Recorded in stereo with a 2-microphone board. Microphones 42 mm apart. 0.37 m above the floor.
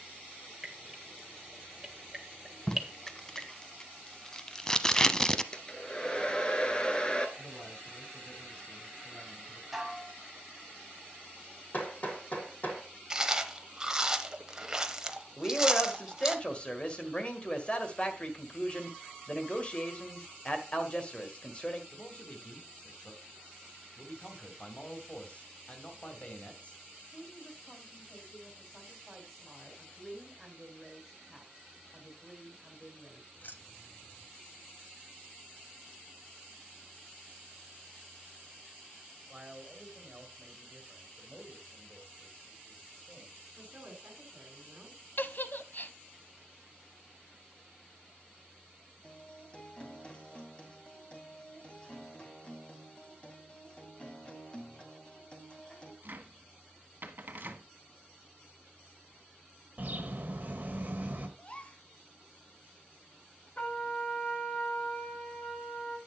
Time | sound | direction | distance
0.6 | dripping | 5° right (ahead or behind) | 1.7 m
2.7 | tape being pulled | 15° left (ahead or behind) | 0.6 m
5.5 | a hair dryer | 25° left (ahead or behind) | 1.1 m
7.4 | a man speaking | 20° left (ahead or behind) | 6.5 m
9.7 | dishes clattering | 5° right (ahead or behind) | 1.5 m
11.7 | hammering | 45° left (ahead or behind) | 4 m
13.1 | chewing | 15° right (ahead or behind) | 1.0 m
15.4 | a man speaking | 30° left (ahead or behind) | 1.7 m
21.9 | a man speaking | 35° left (ahead or behind) | 2.5 m
27.1 | a woman speaking | centre (ahead or behind) | 3 m
33.4 | keys jangling | 50° left (ahead or behind) | 1.3 m
39.3 | a man speaking | 30° right (ahead or behind) | 2 m
43.5 | a woman speaking | 30° right (ahead or behind) | 4 m
45.2 | a giggle | 55° left (ahead or behind) | 0.6 m
49.0 | a guitar | 25° left (ahead or behind) | 2.5 m
56.0 | a cupboard door | 50° right (ahead or behind) | 1.2 m
59.8 | a bird | 45° right (ahead or behind) | 1.5 m
61.4 | a gasp | 35° left (ahead or behind) | 1.3 m
63.6 | a trumpet | 30° left (ahead or behind) | 2 m